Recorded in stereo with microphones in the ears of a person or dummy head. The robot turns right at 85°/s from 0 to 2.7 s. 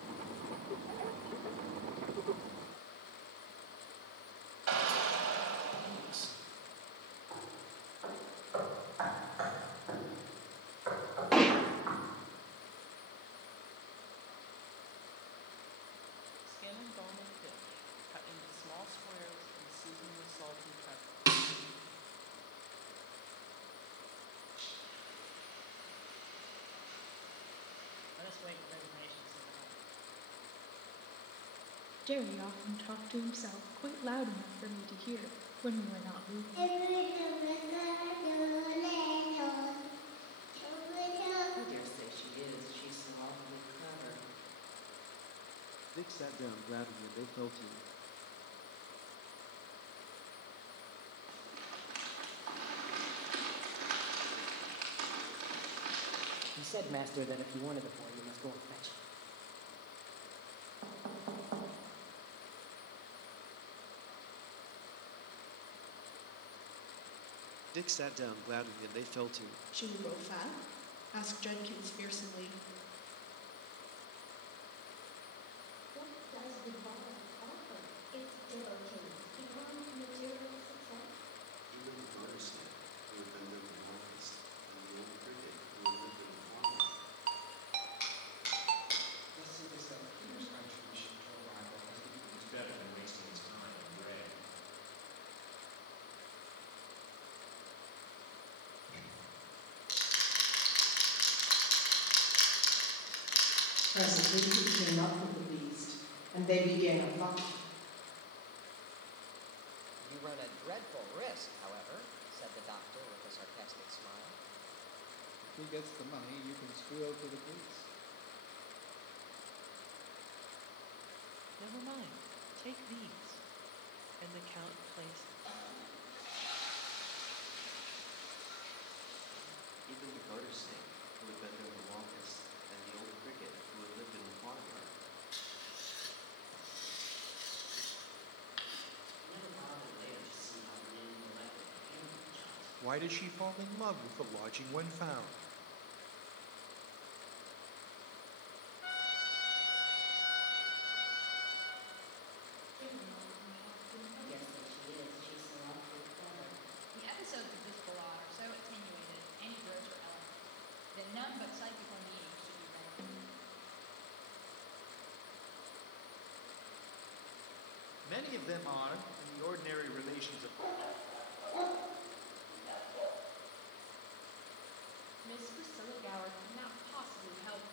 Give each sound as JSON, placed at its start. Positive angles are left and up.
{"t": 4.7, "sound": "a drill", "side_deg": -75, "distance_m": 2.0}
{"t": 7.3, "sound": "knocking", "side_deg": -20, "distance_m": 7.0}
{"t": 11.3, "sound": "hammering", "side_deg": 0, "distance_m": 1.1}
{"t": 16.5, "sound": "a woman speaking", "side_deg": 15, "distance_m": 1.2}
{"t": 21.3, "sound": "a snare drum", "side_deg": -20, "distance_m": 1.1}
{"t": 24.6, "sound": "a blender", "side_deg": -45, "distance_m": 8.5}
{"t": 28.2, "sound": "a man speaking", "side_deg": -10, "distance_m": 1.7}
{"t": 32.1, "sound": "a woman speaking", "side_deg": 5, "distance_m": 1.1}
{"t": 36.5, "sound": "singing", "side_deg": 80, "distance_m": 3.5}
{"t": 41.6, "sound": "a woman speaking", "side_deg": 55, "distance_m": 2.5}
{"t": 46.0, "sound": "a man speaking", "side_deg": 60, "distance_m": 0.5}
{"t": 51.3, "sound": "a rattle", "side_deg": -50, "distance_m": 3.0}
{"t": 56.6, "sound": "a man speaking", "side_deg": -20, "distance_m": 1.3}
{"t": 60.8, "sound": "knocking", "side_deg": -40, "distance_m": 1.8}
{"t": 67.7, "sound": "a man speaking", "side_deg": -80, "distance_m": 0.5}
{"t": 69.7, "sound": "a woman speaking", "side_deg": 40, "distance_m": 2.0}
{"t": 75.9, "sound": "a woman speaking", "side_deg": 40, "distance_m": 4.0}
{"t": 81.7, "sound": "a man speaking", "side_deg": -60, "distance_m": 2.5}
{"t": 85.8, "sound": "a ringtone", "side_deg": -45, "distance_m": 1.3}
{"t": 88.0, "sound": "a clap", "side_deg": 55, "distance_m": 4.5}
{"t": 89.3, "sound": "a man speaking", "side_deg": -5, "distance_m": 5.0}
{"t": 92.2, "sound": "a man speaking", "side_deg": 70, "distance_m": 4.0}
{"t": 98.9, "sound": "ticking", "side_deg": 55, "distance_m": 2.0}
{"t": 103.9, "sound": "a woman speaking", "side_deg": 60, "distance_m": 4.0}
{"t": 107.4, "sound": "a snare drum", "side_deg": 65, "distance_m": 5.0}
{"t": 110.0, "sound": "a man speaking", "side_deg": -20, "distance_m": 1.4}
{"t": 115.4, "sound": "a man speaking", "side_deg": 35, "distance_m": 0.8}
{"t": 121.6, "sound": "a woman speaking", "side_deg": -35, "distance_m": 0.7}
{"t": 125.4, "sound": "a toilet flushing", "side_deg": 55, "distance_m": 4.0}
{"t": 129.9, "sound": "a man speaking", "side_deg": 10, "distance_m": 2.5}
{"t": 135.3, "sound": "writing", "side_deg": 75, "distance_m": 1.5}
{"t": 139.2, "sound": "a man speaking", "side_deg": -40, "distance_m": 5.0}
{"t": 142.8, "sound": "a man speaking", "side_deg": -55, "distance_m": 0.7}
{"t": 148.8, "sound": "a trumpet", "side_deg": 70, "distance_m": 1.8}
{"t": 152.8, "sound": "a woman speaking", "side_deg": -45, "distance_m": 8.5}
{"t": 154.2, "sound": "a woman speaking", "side_deg": 50, "distance_m": 4.5}
{"t": 156.9, "sound": "a woman speaking", "side_deg": -35, "distance_m": 1.8}
{"t": 163.0, "sound": "a snare drum", "side_deg": -5, "distance_m": 1.1}
{"t": 168.0, "sound": "a man speaking", "side_deg": 70, "distance_m": 1.4}
{"t": 170.6, "sound": "a dog barking", "side_deg": 40, "distance_m": 2.5}
{"t": 175.2, "sound": "a woman speaking", "side_deg": 20, "distance_m": 2.5}